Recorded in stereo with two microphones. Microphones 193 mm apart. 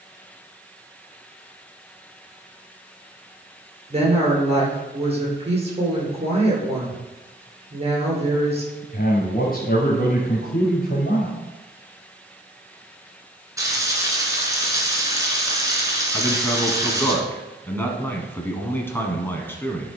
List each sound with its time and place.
3.9 s a woman speaking: 30° right (ahead or behind), 3.5 m
8.9 s a man speaking: 50° left (ahead or behind), 3 m
13.6 s frying: 15° right (ahead or behind), 2 m
16.1 s a man speaking: 10° left (ahead or behind), 1.3 m